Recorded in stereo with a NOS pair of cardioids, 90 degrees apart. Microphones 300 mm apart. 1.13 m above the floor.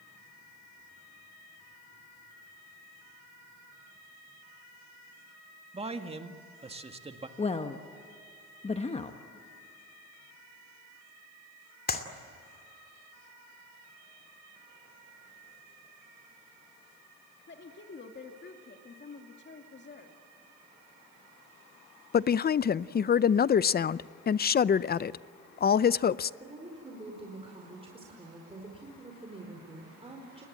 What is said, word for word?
By him, assisted by... Well, but how? Let me give you a bit of fruitcake and some of the cherry preserve. But behind him he heard another sound and shuddered at it. All his hopes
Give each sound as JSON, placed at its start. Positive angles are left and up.
{"t": 5.7, "sound": "a man speaking", "azimuth_deg": -20, "distance_m": 2.0}
{"t": 7.4, "sound": "a woman speaking", "azimuth_deg": 20, "distance_m": 1.2}
{"t": 11.9, "sound": "a clap", "azimuth_deg": 30, "distance_m": 2.5}
{"t": 17.5, "sound": "a woman speaking", "azimuth_deg": 35, "distance_m": 2.0}
{"t": 22.1, "sound": "a woman speaking", "azimuth_deg": 35, "distance_m": 0.5}
{"t": 26.4, "sound": "a woman speaking", "azimuth_deg": -20, "distance_m": 4.5}